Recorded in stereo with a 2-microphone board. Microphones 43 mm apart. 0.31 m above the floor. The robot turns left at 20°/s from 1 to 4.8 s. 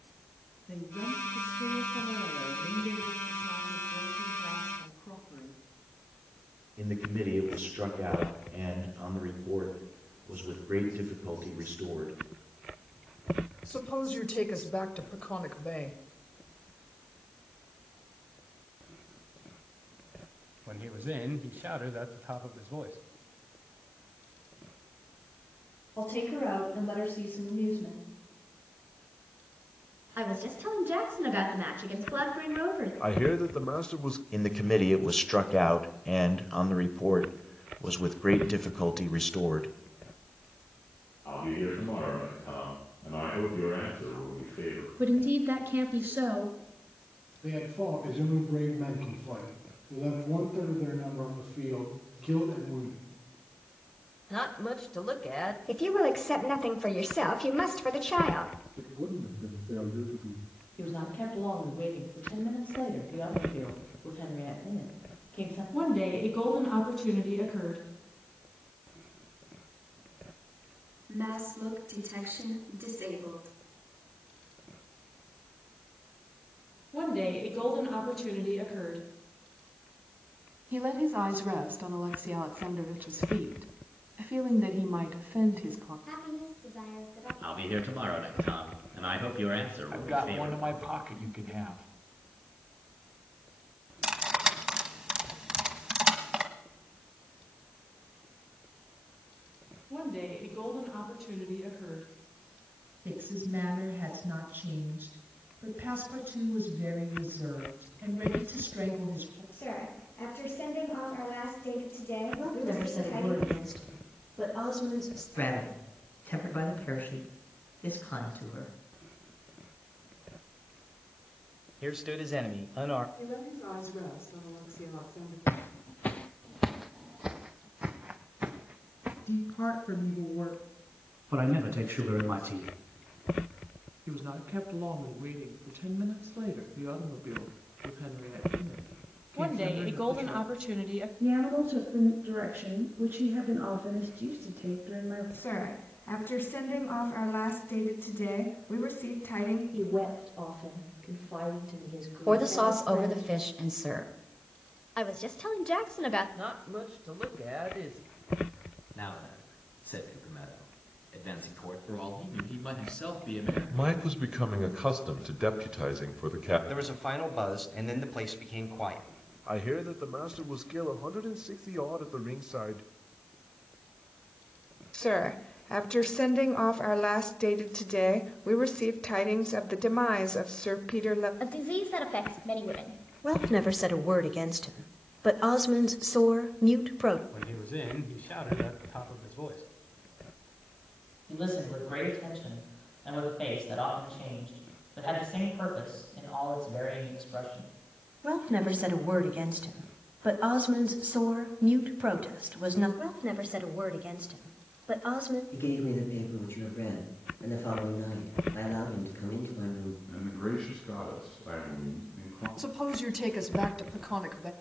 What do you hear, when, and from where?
0.7 s a woman speaking: 150° left, 3.5 m; by 5.6 s 75° left, 3.5 m
6.8 s a man speaking: 60° right (ahead or behind), 6 m
13.7 s a woman speaking: 30° left (ahead or behind), 1.5 m
20.7 s a man speaking: 50° right (ahead or behind), 1.5 m
26.0 s a woman speaking: 45° left (ahead or behind), 7.5 m
30.2 s a woman speaking: 55° right (ahead or behind), 4 m
33.0 s a man speaking: 20° left (ahead or behind), 0.9 m
34.3 s a man speaking: 5° left (ahead or behind), 1.1 m
41.2 s a man speaking: 55° left (ahead or behind), 6 m
45.0 s a woman speaking: 65° right (ahead or behind), 4 m
47.4 s a man speaking: 5° right (ahead or behind), 5.5 m
54.3 s a woman speaking: 10° left (ahead or behind), 1.4 m
55.7 s a woman speaking: 5° left (ahead or behind), 1.3 m
58.8 s a man speaking: 45° right (ahead or behind), 7 m
60.8 s a woman speaking: 35° left (ahead or behind), 7.5 m
65.7 s a woman speaking: 5° left (ahead or behind), 3 m
71.1 s a woman speaking: 65° right (ahead or behind), 4.5 m
76.9 s a woman speaking: 5° left (ahead or behind), 6 m
80.7 s a woman speaking: 50° right (ahead or behind), 2 m
86.1 s a woman speaking: centre (ahead or behind), 6 m
87.4 s a man speaking: 50° right (ahead or behind), 3.5 m
89.9 s a man speaking: 25° right (ahead or behind), 2 m
94.0 s cutlery clinking: 20° right (ahead or behind), 1.3 m
99.9 s a woman speaking: 5° right (ahead or behind), 6 m
103.0 s a woman speaking: 55° right (ahead or behind), 5 m
109.5 s a woman speaking: 55° left (ahead or behind), 8 m
112.4 s a woman speaking: 5° left (ahead or behind), 6.5 m
115.4 s a man speaking: 45° left (ahead or behind), 4 m
121.8 s a man speaking: 10° right (ahead or behind), 1.2 m
123.2 s a woman speaking: 75° left (ahead or behind), 5 m
125.5 s footsteps: 65° left (ahead or behind), 0.7 m; by 129.2 s 45° right (ahead or behind), 1.8 m
129.3 s a woman speaking: 70° left (ahead or behind), 3.5 m
131.3 s a man speaking: 65° right (ahead or behind), 2.5 m
134.1 s a woman speaking: 70° right (ahead or behind), 3 m
139.4 s a woman speaking: 25° right (ahead or behind), 1.3 m
141.2 s a woman speaking: 60° right (ahead or behind), 3.5 m
145.3 s a woman speaking: 60° left (ahead or behind), 2.5 m
149.7 s a woman speaking: 15° right (ahead or behind), 6.5 m
152.3 s a woman speaking: 15° right (ahead or behind), 1.4 m
155.0 s a woman speaking: 20° left (ahead or behind), 0.9 m
156.3 s a woman speaking: 25° right (ahead or behind), 1.1 m
158.9 s a man speaking: 45° left (ahead or behind), 2.5 m
161.9 s a man speaking: 15° left (ahead or behind), 3.5 m
163.7 s a man speaking: 20° right (ahead or behind), 1.4 m
166.7 s a man speaking: centre (ahead or behind), 1.8 m
169.5 s a man speaking: 15° right (ahead or behind), 1.0 m
174.9 s a woman speaking: 20° left (ahead or behind), 1.0 m
181.4 s a woman speaking: 35° left (ahead or behind), 1.2 m
183.2 s a woman speaking: 5° right (ahead or behind), 1.0 m
187.3 s a man speaking: 40° left (ahead or behind), 1.8 m
191.3 s a man speaking: 10° left (ahead or behind), 8.5 m
198.2 s a woman speaking: 40° right (ahead or behind), 1.9 m
203.0 s a woman speaking: 35° right (ahead or behind), 1.7 m
205.5 s a man speaking: 65° left (ahead or behind), 6 m
210.1 s a man speaking: 20° left (ahead or behind), 4.5 m
212.6 s a woman speaking: 10° right (ahead or behind), 1.9 m